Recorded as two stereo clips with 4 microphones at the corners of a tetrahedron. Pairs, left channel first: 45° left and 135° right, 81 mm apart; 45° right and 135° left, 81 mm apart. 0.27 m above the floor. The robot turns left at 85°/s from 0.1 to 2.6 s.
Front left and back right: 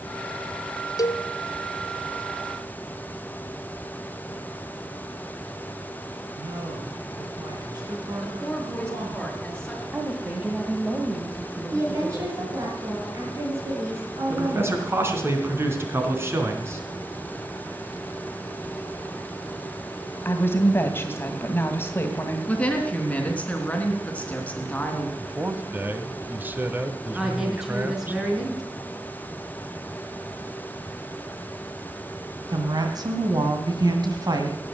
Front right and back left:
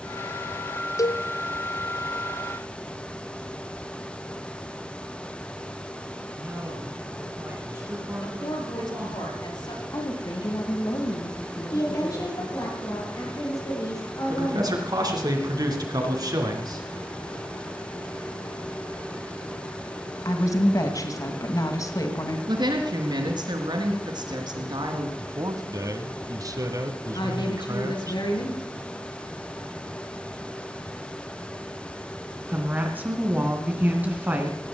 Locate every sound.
1.0 s a cowbell: 5° left, 0.7 m; by 1.3 s 20° right, 0.7 m
6.3 s a man speaking: 165° right, 4 m
8.2 s a woman speaking: 35° right, 4.5 m
9.9 s a woman speaking: 70° right, 1.9 m
11.7 s a woman speaking: 85° right, 5 m
14.3 s a man speaking: 170° left, 3.5 m
20.2 s a woman speaking: 10° right, 2 m
22.5 s a woman speaking: 115° left, 2.5 m
25.2 s a man speaking: 165° left, 1.6 m
27.1 s a woman speaking: 50° right, 4 m
32.5 s a woman speaking: 160° right, 2.5 m